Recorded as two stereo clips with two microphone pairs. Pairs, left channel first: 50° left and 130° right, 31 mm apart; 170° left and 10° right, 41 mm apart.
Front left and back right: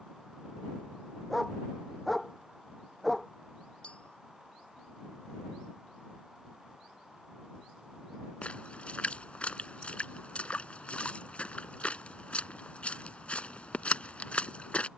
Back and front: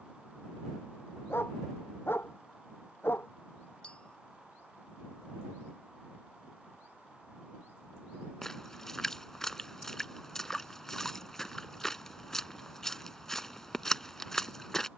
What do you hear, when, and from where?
1.3 s a dog barking: 140° left
3.8 s a clink: 105° left
8.4 s a splash: 90° left